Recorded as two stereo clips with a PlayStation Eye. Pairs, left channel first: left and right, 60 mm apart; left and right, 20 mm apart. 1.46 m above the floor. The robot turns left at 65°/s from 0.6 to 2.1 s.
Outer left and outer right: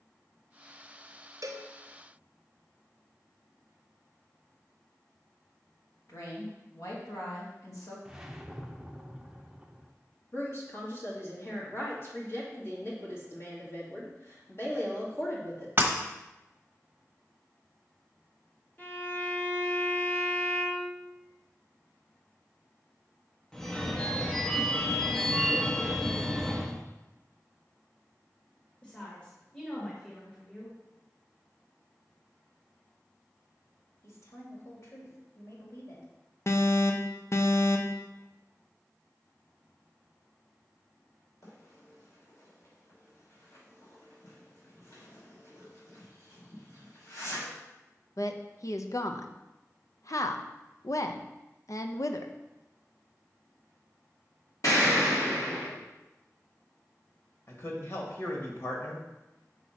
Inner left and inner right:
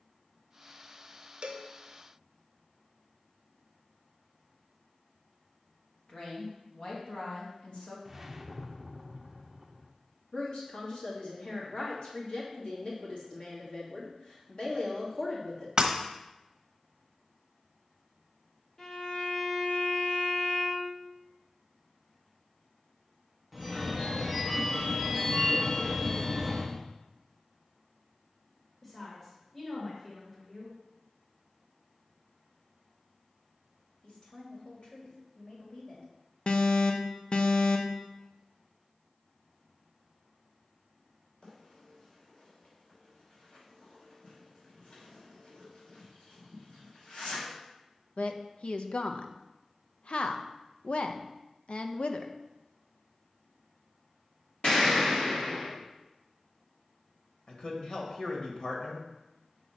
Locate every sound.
1.4 s a cowbell: 60° right (ahead or behind), 0.6 m; by 1.7 s 65° right (ahead or behind), 0.6 m
6.1 s a woman speaking: 65° left (ahead or behind), 2.5 m
8.1 s a whoosh: 10° right (ahead or behind), 0.7 m
10.3 s a woman speaking: 45° left (ahead or behind), 2.5 m
15.8 s breaking glass: 35° right (ahead or behind), 0.9 m
18.8 s a violin: 30° left (ahead or behind), 1.8 m
23.5 s a phone ringing: 10° left (ahead or behind), 0.8 m
28.8 s a woman speaking: 15° left (ahead or behind), 2 m
34.0 s a woman speaking: 65° left (ahead or behind), 2.5 m
36.5 s an alarm: 50° left (ahead or behind), 0.6 m
41.4 s a bird: 70° left (ahead or behind), 3 m
48.2 s a woman speaking: 65° left (ahead or behind), 0.6 m
54.6 s an explosion: 70° left (ahead or behind), 3.5 m
57.5 s a man speaking: 50° left (ahead or behind), 1.7 m